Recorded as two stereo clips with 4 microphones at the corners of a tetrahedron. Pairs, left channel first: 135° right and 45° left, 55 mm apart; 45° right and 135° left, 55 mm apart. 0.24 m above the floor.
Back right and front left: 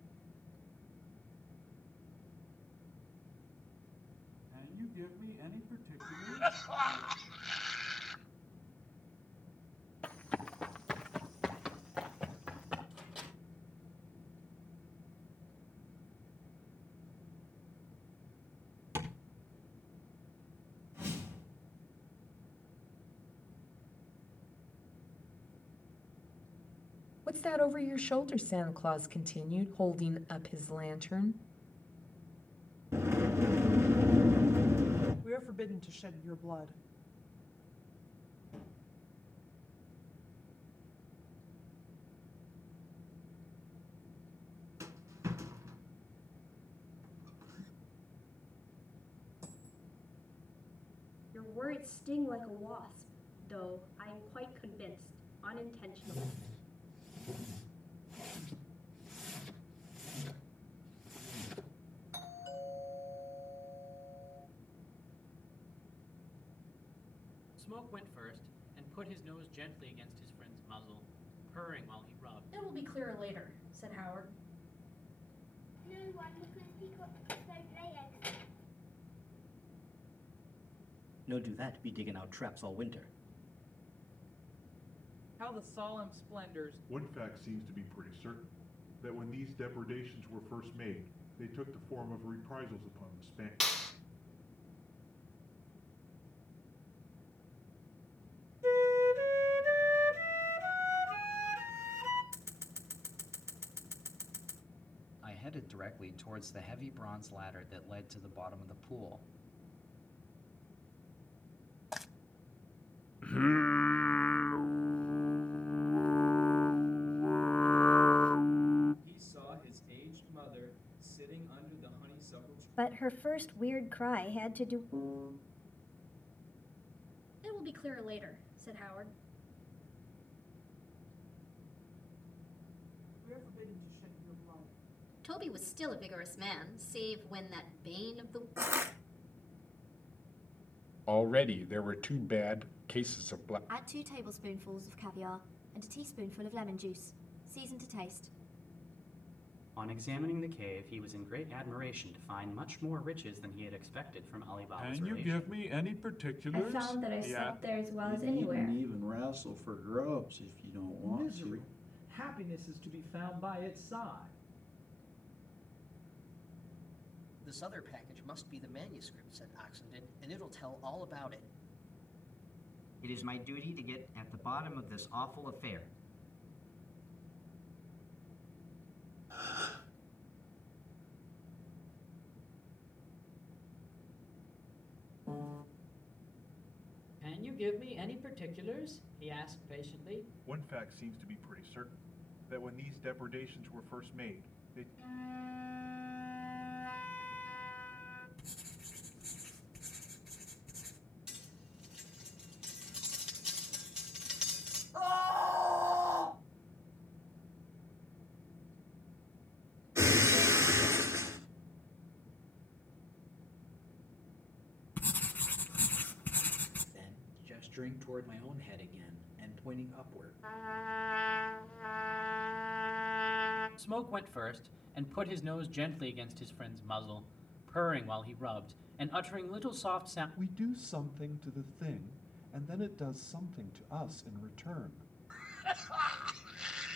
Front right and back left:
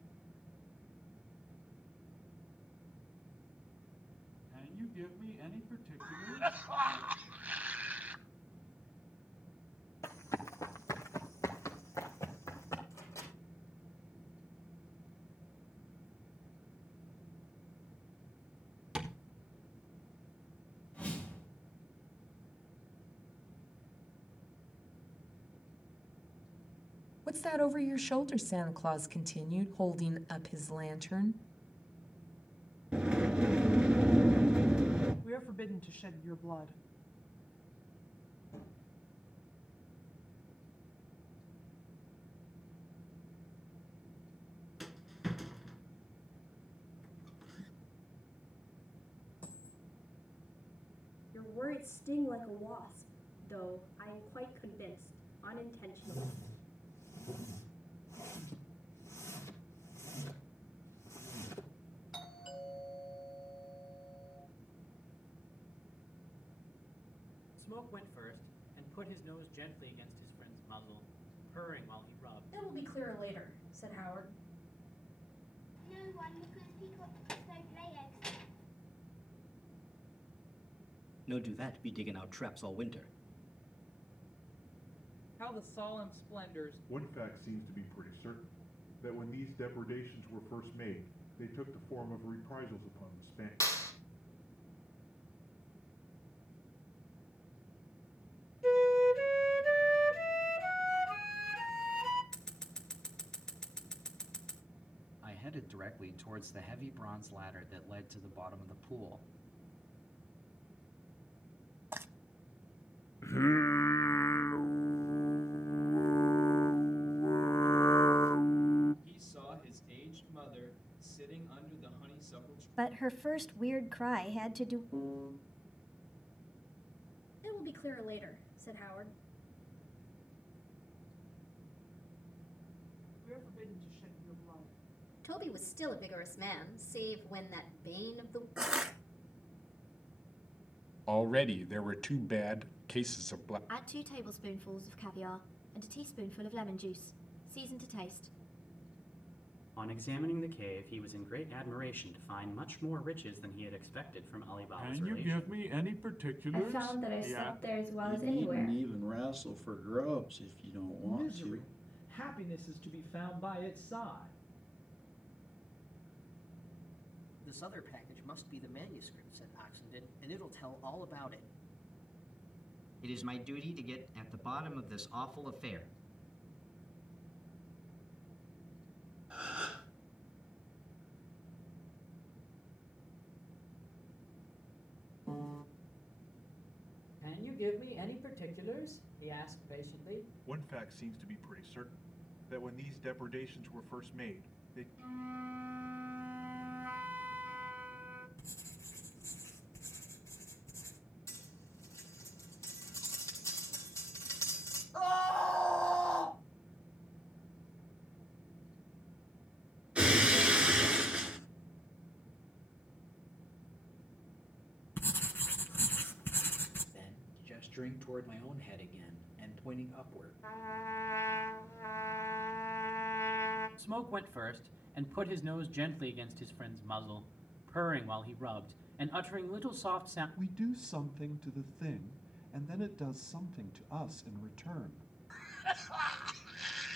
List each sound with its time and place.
4.5 s a man speaking: 60° left, 9 m
6.0 s a cough: 140° left, 1.1 m
10.0 s running footsteps: 70° right, 2.5 m; by 12.8 s 20° right, 4.5 m
12.9 s a microwave: 30° right, 8 m
18.9 s tapping: 55° left, 4 m
20.9 s a whoosh: 20° left, 6.5 m
27.3 s a woman speaking: 130° right, 1.0 m
32.9 s a sliding door: 65° left, 1.5 m
35.2 s a woman speaking: 45° right, 1.1 m
38.5 s a gunshot: 50° right, 2 m
44.8 s a rattle: 45° left, 0.7 m
49.4 s a dropped coin: 20° left, 4 m
51.3 s a woman speaking: 65° right, 3.5 m
56.0 s a whoosh: 40° right, 3.5 m
62.1 s a doorbell: 50° left, 6 m
67.6 s a man speaking: 40° right, 3.5 m
72.5 s a woman speaking: 10° right, 9 m
75.8 s a child speaking: 110° right, 1.2 m
81.3 s a man speaking: 40° left, 2 m
85.4 s a woman speaking: straight ahead, 3 m
86.9 s a man speaking: 40° right, 3 m
93.6 s a clap: 40° right, 5 m
98.6 s a flute: 50° left, 2 m
102.3 s scissors: 30° left, 4 m
105.2 s a man speaking: 150° left, 1.1 m
111.9 s frying: 130° left, 0.6 m
113.2 s singing: 70° right, 0.5 m
119.0 s a man speaking: 50° left, 6.5 m
122.8 s a woman speaking: 135° right, 1.1 m
124.9 s a piano: 45° left, 6.5 m
127.4 s a woman speaking: 15° right, 3.5 m
133.2 s a woman speaking: 65° left, 7 m
135.2 s a woman speaking: 40° right, 3.5 m
138.6 s crushing: 60° left, 2.5 m
141.1 s a man speaking: 115° right, 1.0 m
143.7 s a woman speaking: 15° left, 2.5 m
149.8 s a man speaking: 10° right, 2.5 m
154.8 s a man speaking: 130° left, 1.3 m
156.5 s a woman speaking: 10° left, 4.5 m
158.0 s a man speaking: 50° left, 3 m
161.0 s a man speaking: 10° left, 2.5 m
167.4 s a man speaking: 45° right, 1.9 m
173.0 s a man speaking: 145° right, 2.5 m
179.3 s a gasp: 60° left, 5.5 m
185.3 s a piano: 30° left, 1.6 m
187.2 s a man speaking: 35° right, 6.5 m
190.5 s a man speaking: 30° left, 1.4 m
195.0 s a flute: straight behind, 1.0 m
198.4 s writing: 40° right, 5 m
201.3 s cutlery clinking: 30° right, 4 m
204.9 s a scream: 30° left, 8 m
209.9 s breaking glass: 65° left, 8.5 m
215.0 s writing: 85° right, 1.3 m
216.9 s a man speaking: 15° left, 4 m
220.4 s a trumpet: 60° right, 2.5 m
223.8 s a man speaking: 130° left, 1.1 m
230.4 s a man speaking: 80° left, 1.0 m
235.3 s a cough: 40° left, 1.2 m